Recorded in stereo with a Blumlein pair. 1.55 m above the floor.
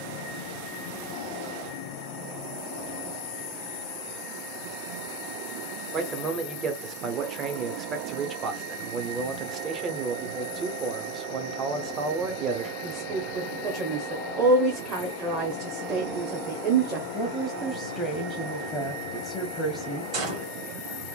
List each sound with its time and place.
5.9 s a man speaking: 30° right, 0.6 m
12.8 s a woman speaking: 30° right, 0.8 m
17.1 s a woman speaking: 5° left, 0.6 m
20.1 s a gunshot: 40° right, 1.1 m